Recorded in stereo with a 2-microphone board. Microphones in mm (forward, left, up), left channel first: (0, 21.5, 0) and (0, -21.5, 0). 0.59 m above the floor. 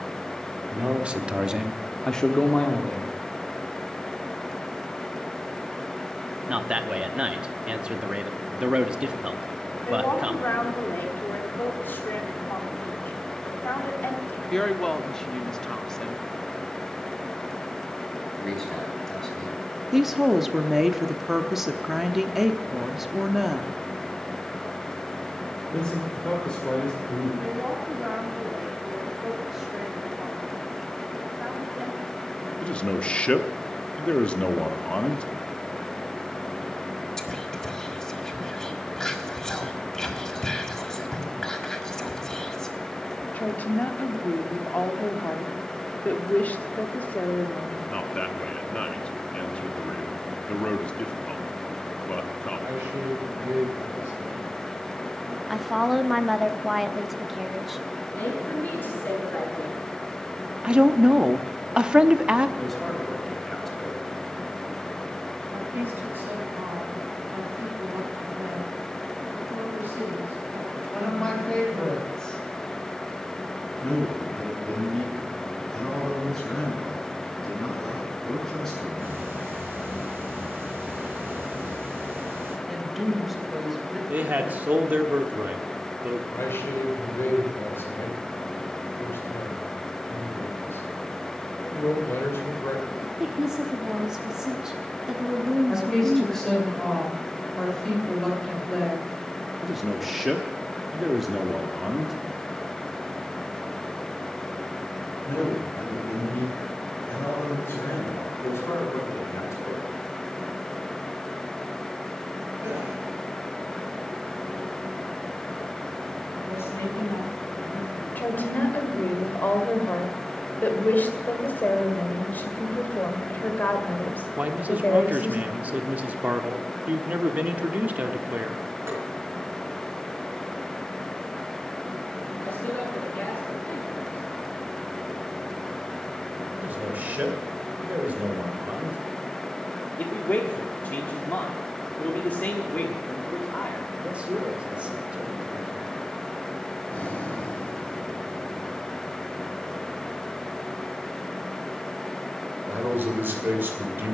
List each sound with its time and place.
0.7 s a man speaking: 30° right (ahead or behind), 1.3 m; by 3.1 s 30° left (ahead or behind), 1.4 m
6.5 s a man speaking: 20° right (ahead or behind), 0.7 m
9.9 s a woman speaking: 50° left (ahead or behind), 1.8 m
14.5 s a woman speaking: 15° left (ahead or behind), 0.7 m
18.4 s a man speaking: 10° left (ahead or behind), 4 m
19.9 s a woman speaking: 5° right (ahead or behind), 0.7 m
25.7 s a man speaking: 20° left (ahead or behind), 1.9 m
27.4 s a woman speaking: 5° right (ahead or behind), 1.2 m
32.6 s a man speaking: 25° left (ahead or behind), 0.7 m
37.2 s whispering: 15° left (ahead or behind), 1.6 m
43.3 s a woman speaking: 40° left (ahead or behind), 1.0 m
47.9 s a man speaking: 25° left (ahead or behind), 0.7 m
52.6 s a man speaking: 60° right (ahead or behind), 3 m
55.5 s a woman speaking: centre (ahead or behind), 0.6 m
58.1 s a woman speaking: 45° left (ahead or behind), 7.5 m
60.6 s a woman speaking: 20° right (ahead or behind), 0.6 m
62.6 s a man speaking: 5° left (ahead or behind), 3.5 m
65.5 s a woman speaking: 55° right (ahead or behind), 5 m
70.9 s a woman speaking: 15° left (ahead or behind), 2.5 m
73.8 s a man speaking: 20° left (ahead or behind), 5.5 m
79.0 s ticking: 50° right (ahead or behind), 4 m
82.7 s a woman speaking: 5° right (ahead or behind), 3.5 m
84.1 s a man speaking: 40° right (ahead or behind), 1.4 m
86.3 s a man speaking: 65° left (ahead or behind), 2.5 m
93.0 s a woman speaking: 15° right (ahead or behind), 1.0 m
95.7 s a woman speaking: 10° left (ahead or behind), 2.5 m
99.6 s a man speaking: 5° right (ahead or behind), 1.0 m
105.3 s a man speaking: 65° left (ahead or behind), 4.5 m
108.4 s a man speaking: 80° left, 7 m
112.6 s a gasp: 65° right (ahead or behind), 5 m
116.4 s a woman speaking: 70° left (ahead or behind), 5 m
118.2 s a woman speaking: 45° left (ahead or behind), 1.9 m
124.4 s a man speaking: 40° right (ahead or behind), 0.9 m
128.9 s tapping: 70° right (ahead or behind), 4 m
132.4 s a man speaking: 40° left (ahead or behind), 8 m
136.6 s a man speaking: 40° right (ahead or behind), 2.5 m
140.0 s a man speaking: 40° left (ahead or behind), 1.2 m
144.0 s a man speaking: 30° right (ahead or behind), 2 m
146.9 s breathing: 35° left (ahead or behind), 3 m
152.7 s a man speaking: 50° right (ahead or behind), 2.5 m